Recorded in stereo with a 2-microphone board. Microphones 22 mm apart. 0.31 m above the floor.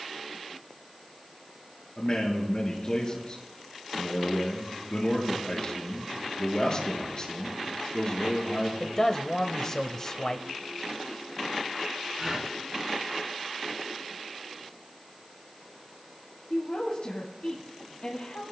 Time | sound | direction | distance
2.0 | a man speaking | 35° left (ahead or behind) | 5 m
8.8 | a man speaking | 25° left (ahead or behind) | 1.0 m
12.2 | a gasp | 25° right (ahead or behind) | 3 m
16.5 | a woman speaking | 60° left (ahead or behind) | 2 m